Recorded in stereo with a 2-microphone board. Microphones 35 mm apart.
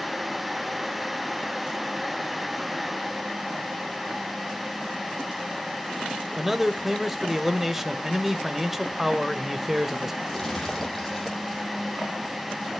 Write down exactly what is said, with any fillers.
Another clamors for the elimination of enemy financial power in the affairs of his country.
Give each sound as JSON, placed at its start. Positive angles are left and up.
{"t": 6.4, "sound": "a man speaking", "side_deg": -10, "distance_m": 1.1}
{"t": 10.3, "sound": "crumpling", "side_deg": 10, "distance_m": 8.0}